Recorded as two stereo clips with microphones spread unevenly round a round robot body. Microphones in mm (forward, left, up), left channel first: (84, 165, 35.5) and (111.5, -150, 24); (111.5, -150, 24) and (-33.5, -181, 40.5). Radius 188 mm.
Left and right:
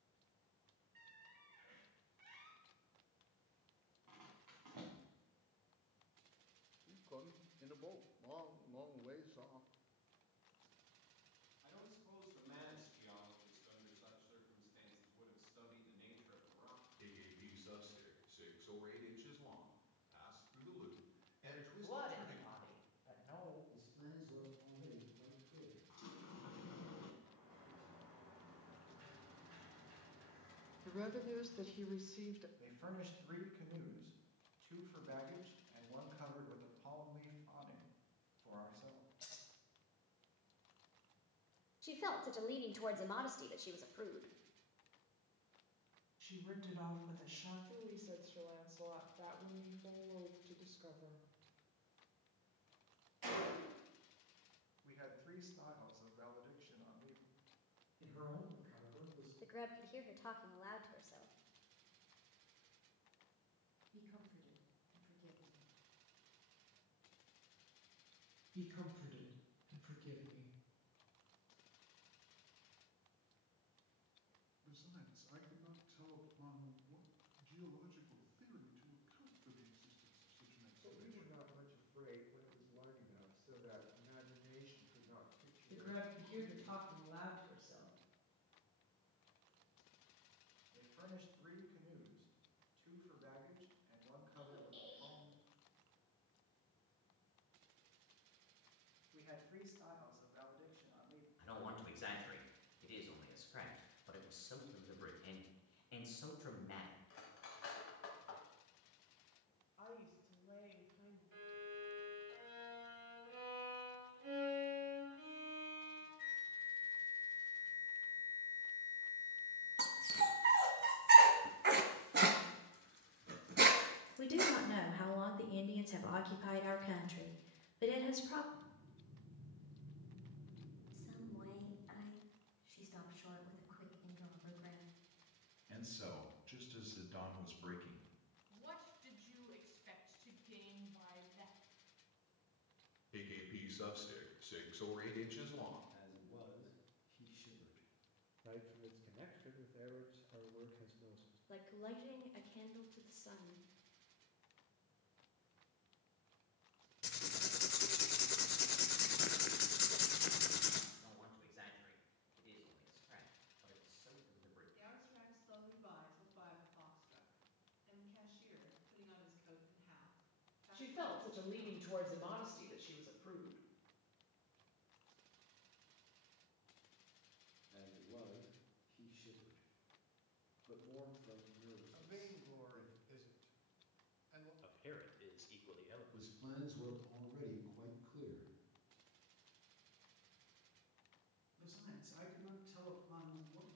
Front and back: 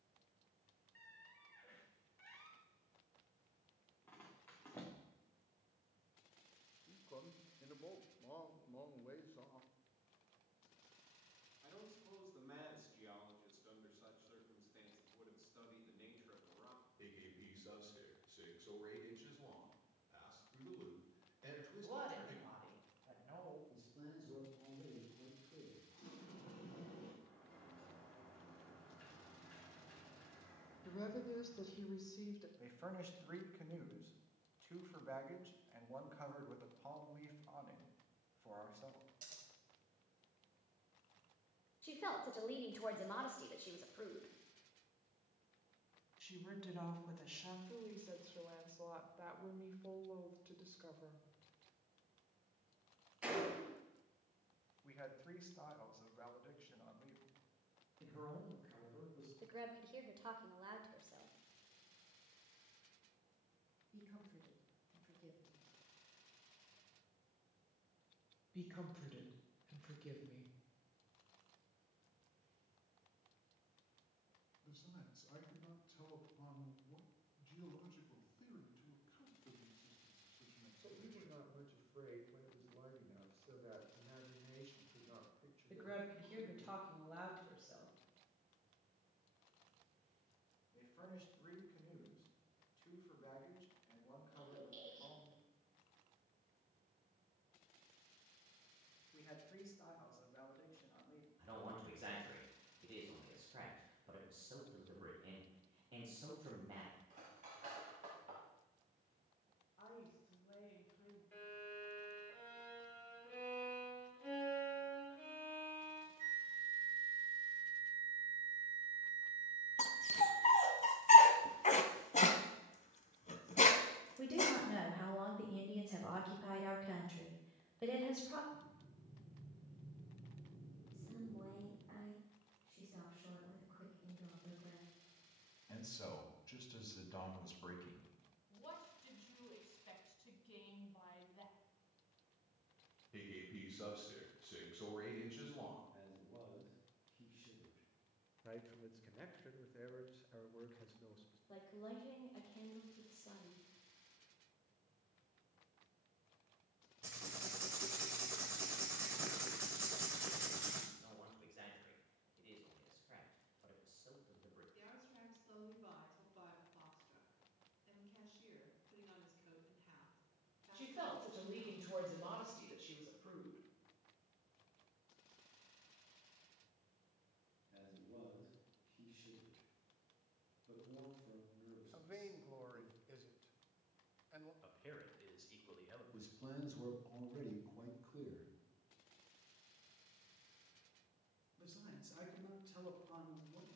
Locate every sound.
0.9 s a squeak: 65° right, 3 m
6.9 s a man speaking: 10° right, 0.9 m
11.6 s a man speaking: 95° right, 4.5 m
17.0 s a man speaking: 100° right, 5.5 m
21.4 s a woman speaking: 165° left, 1.7 m
23.7 s a man speaking: 110° right, 4.5 m
25.9 s a sliding door: 55° left, 1.5 m
27.2 s a sliding door: 70° right, 4.5 m
30.9 s a woman speaking: 5° right, 1.0 m
32.6 s a man speaking: 95° right, 2 m
39.2 s scissors: 170° left, 1.3 m
41.8 s a woman speaking: 30° left, 0.9 m
46.2 s a woman speaking: 80° right, 3 m
47.7 s a woman speaking: 95° right, 1.4 m
53.2 s a gunshot: 85° right, 2.5 m
54.8 s a man speaking: 65° right, 2 m
58.0 s a man speaking: 80° right, 3 m
59.4 s a woman speaking: 170° left, 0.9 m
63.9 s a woman speaking: 95° right, 4.5 m
68.5 s a woman speaking: 80° right, 1.7 m
74.6 s a man speaking: 40° right, 4.5 m
80.8 s a woman speaking: 135° right, 2.0 m
85.7 s a woman speaking: 85° right, 2.0 m
90.7 s a man speaking: 45° right, 5 m
94.3 s a squeak: 155° right, 1.3 m
99.1 s a man speaking: 55° right, 4.5 m
101.4 s a man speaking: 130° left, 2.0 m
107.1 s cutlery clinking: 145° left, 1.3 m
109.8 s a woman speaking: 35° left, 1.7 m
111.3 s a violin: 65° right, 5.5 m
116.2 s a flute: 150° left, 1.9 m
119.8 s a dog barking: 25° right, 1.0 m
124.2 s a woman speaking: 100° left, 1.0 m
128.5 s breathing: 70° right, 2 m
130.9 s a woman speaking: 125° left, 2.5 m
135.7 s a man speaking: 45° right, 2.5 m
138.5 s a woman speaking: 30° right, 3 m
143.1 s a man speaking: 100° left, 1.5 m
145.9 s a man speaking: 115° left, 2 m
148.4 s a man speaking: 60° right, 0.9 m
151.5 s a woman speaking: 45° left, 1.2 m
157.0 s writing: 120° left, 0.6 m
160.9 s a man speaking: 160° right, 2.5 m
164.7 s a woman speaking: 135° right, 4 m
170.7 s a woman speaking: 165° left, 1.4 m
177.7 s a man speaking: 175° right, 4 m
181.9 s a man speaking: 90° right, 1.5 m
184.6 s a man speaking: 75° left, 1.2 m
186.1 s a man speaking: 95° right, 3 m
191.6 s a man speaking: 110° right, 4 m